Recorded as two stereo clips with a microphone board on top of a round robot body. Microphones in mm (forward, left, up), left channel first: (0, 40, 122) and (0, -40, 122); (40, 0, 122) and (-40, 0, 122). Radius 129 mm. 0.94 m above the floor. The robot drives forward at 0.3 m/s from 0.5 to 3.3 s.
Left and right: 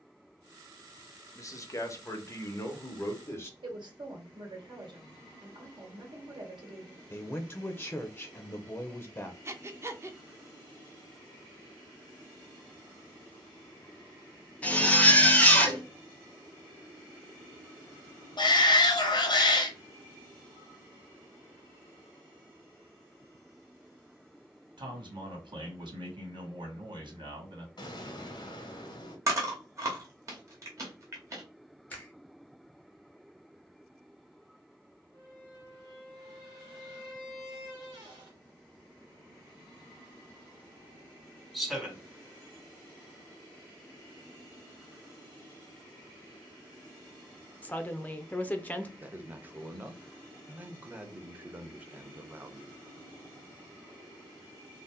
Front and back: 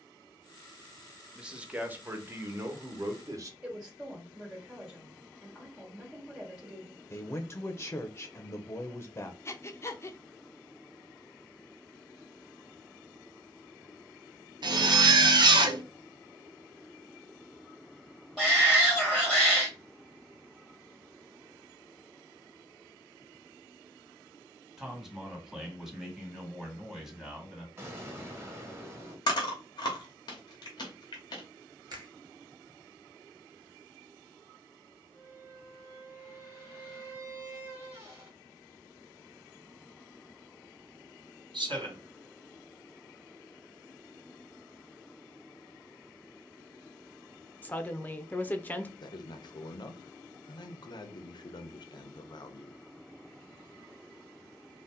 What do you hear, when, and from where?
1.4 s a man speaking: 105° left, 0.9 m; by 3.5 s 145° left, 1.2 m
3.6 s a woman speaking: 95° right, 1.4 m
7.1 s a man speaking: 40° left, 0.6 m
9.4 s breathing: 45° right, 0.6 m
14.6 s a zipper: 160° left, 0.8 m
18.4 s a shout: 95° left, 0.7 m
24.8 s a man speaking: 90° right, 1.7 m
27.8 s an explosion: 120° left, 1.0 m
29.3 s chewing: 35° right, 0.8 m
31.9 s a finger snap: 160° left, 1.4 m
35.1 s a squeak: 120° right, 0.5 m
41.5 s a man speaking: straight behind, 1.7 m
47.6 s a woman speaking: 45° left, 0.5 m
49.0 s a man speaking: 25° right, 0.6 m